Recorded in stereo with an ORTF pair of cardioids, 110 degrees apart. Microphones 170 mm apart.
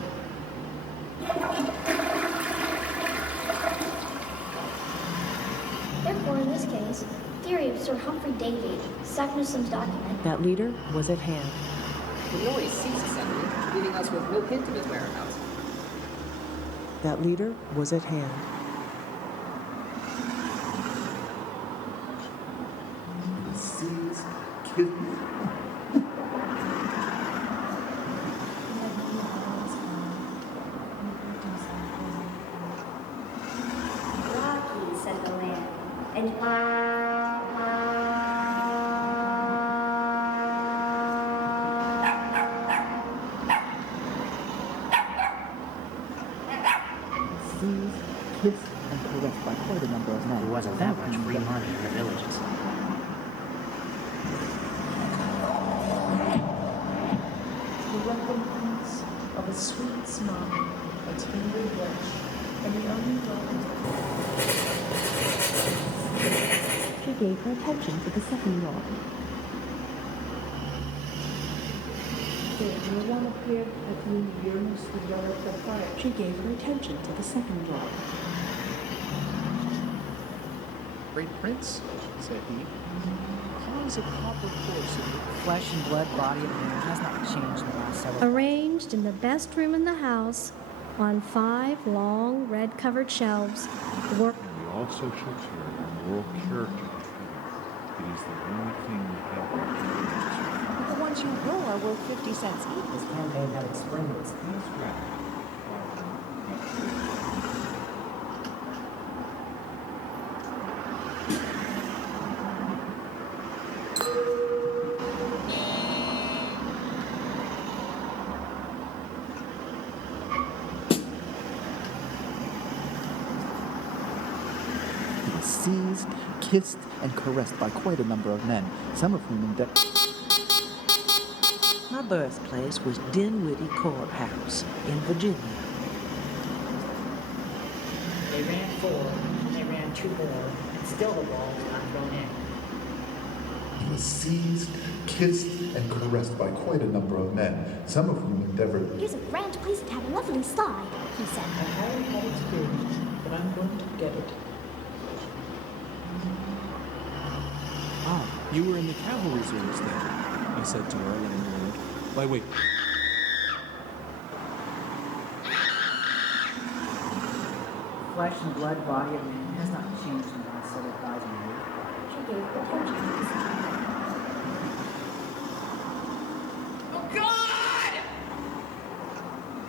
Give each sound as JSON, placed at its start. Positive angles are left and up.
{"t": 1.2, "sound": "a toilet flushing", "azimuth_deg": -10, "distance_m": 1.8}
{"t": 6.0, "sound": "a woman speaking", "azimuth_deg": 0, "distance_m": 6.5}
{"t": 10.2, "sound": "a woman speaking", "azimuth_deg": 10, "distance_m": 0.9}
{"t": 12.3, "sound": "a man speaking", "azimuth_deg": -10, "distance_m": 3.5}
{"t": 17.0, "sound": "a woman speaking", "azimuth_deg": 15, "distance_m": 0.7}
{"t": 23.4, "sound": "a man speaking", "azimuth_deg": 15, "distance_m": 3.0}
{"t": 25.0, "sound": "a whoosh", "azimuth_deg": 20, "distance_m": 1.8}
{"t": 28.7, "sound": "a woman speaking", "azimuth_deg": -50, "distance_m": 8.5}
{"t": 34.1, "sound": "a woman speaking", "azimuth_deg": 60, "distance_m": 6.0}
{"t": 36.4, "sound": "a trumpet", "azimuth_deg": 25, "distance_m": 7.5}
{"t": 42.0, "sound": "a dog barking", "azimuth_deg": -50, "distance_m": 3.0}
{"t": 47.2, "sound": "a man speaking", "azimuth_deg": -25, "distance_m": 1.0}
{"t": 50.4, "sound": "a man speaking", "azimuth_deg": -10, "distance_m": 3.5}
{"t": 54.2, "sound": "a whoosh", "azimuth_deg": 45, "distance_m": 1.8}
{"t": 57.9, "sound": "a woman speaking", "azimuth_deg": 20, "distance_m": 5.0}
{"t": 63.8, "sound": "writing", "azimuth_deg": 15, "distance_m": 5.0}
{"t": 67.0, "sound": "a woman speaking", "azimuth_deg": 10, "distance_m": 1.4}
{"t": 72.6, "sound": "a woman speaking", "azimuth_deg": -55, "distance_m": 2.5}
{"t": 76.0, "sound": "a woman speaking", "azimuth_deg": -45, "distance_m": 2.5}
{"t": 81.2, "sound": "a man speaking", "azimuth_deg": -50, "distance_m": 1.6}
{"t": 85.3, "sound": "a man speaking", "azimuth_deg": -35, "distance_m": 0.8}
{"t": 88.2, "sound": "a woman speaking", "azimuth_deg": -65, "distance_m": 0.6}
{"t": 94.4, "sound": "a man speaking", "azimuth_deg": -10, "distance_m": 0.9}
{"t": 100.8, "sound": "a woman speaking", "azimuth_deg": -30, "distance_m": 1.7}
{"t": 102.9, "sound": "a man speaking", "azimuth_deg": -15, "distance_m": 7.0}
{"t": 104.4, "sound": "a man speaking", "azimuth_deg": 50, "distance_m": 10.0}
{"t": 111.3, "sound": "a snare drum", "azimuth_deg": 45, "distance_m": 6.0}
{"t": 114.0, "sound": "a clink", "azimuth_deg": -25, "distance_m": 1.0}
{"t": 115.5, "sound": "a buzzer", "azimuth_deg": 25, "distance_m": 1.8}
{"t": 120.9, "sound": "a snare drum", "azimuth_deg": 35, "distance_m": 0.9}
{"t": 125.3, "sound": "a man speaking", "azimuth_deg": -30, "distance_m": 0.7}
{"t": 129.8, "sound": "an alarm", "azimuth_deg": 20, "distance_m": 2.0}
{"t": 131.9, "sound": "a woman speaking", "azimuth_deg": 5, "distance_m": 0.8}
{"t": 138.3, "sound": "a man speaking", "azimuth_deg": 60, "distance_m": 4.0}
{"t": 143.8, "sound": "a man speaking", "azimuth_deg": 60, "distance_m": 5.0}
{"t": 149.0, "sound": "a woman speaking", "azimuth_deg": -5, "distance_m": 1.5}
{"t": 151.6, "sound": "a woman speaking", "azimuth_deg": 45, "distance_m": 5.5}
{"t": 158.1, "sound": "a man speaking", "azimuth_deg": -55, "distance_m": 1.0}
{"t": 162.5, "sound": "a scream", "azimuth_deg": 65, "distance_m": 3.5}
{"t": 168.0, "sound": "a man speaking", "azimuth_deg": 15, "distance_m": 2.5}
{"t": 172.1, "sound": "a woman speaking", "azimuth_deg": -10, "distance_m": 5.0}
{"t": 176.9, "sound": "a shout", "azimuth_deg": 60, "distance_m": 5.5}